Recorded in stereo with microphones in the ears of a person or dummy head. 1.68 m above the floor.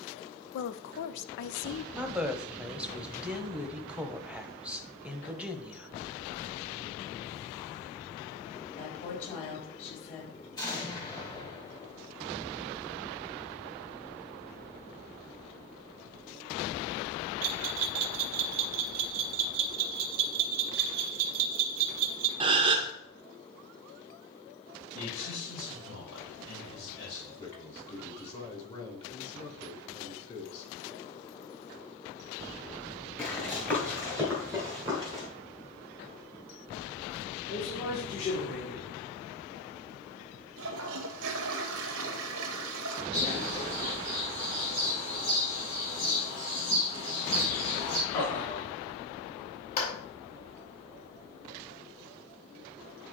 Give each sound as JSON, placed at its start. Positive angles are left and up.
{"t": 0.5, "sound": "a woman speaking", "side_deg": 55, "distance_m": 0.6}
{"t": 1.9, "sound": "a woman speaking", "side_deg": -10, "distance_m": 0.8}
{"t": 8.7, "sound": "a woman speaking", "side_deg": 40, "distance_m": 4.0}
{"t": 10.6, "sound": "an explosion", "side_deg": 15, "distance_m": 1.5}
{"t": 17.4, "sound": "a bell", "side_deg": -75, "distance_m": 0.5}
{"t": 22.4, "sound": "a gasp", "side_deg": -30, "distance_m": 0.6}
{"t": 24.9, "sound": "a man speaking", "side_deg": 85, "distance_m": 3.5}
{"t": 27.4, "sound": "a man speaking", "side_deg": 30, "distance_m": 3.0}
{"t": 33.2, "sound": "running footsteps", "side_deg": 10, "distance_m": 2.0}
{"t": 37.5, "sound": "a man speaking", "side_deg": 55, "distance_m": 3.5}
{"t": 40.6, "sound": "a toilet flushing", "side_deg": -80, "distance_m": 0.7}
{"t": 43.1, "sound": "a bird", "side_deg": 25, "distance_m": 1.5}
{"t": 48.1, "sound": "laughter", "side_deg": 45, "distance_m": 4.0}
{"t": 49.8, "sound": "a clap", "side_deg": 40, "distance_m": 3.5}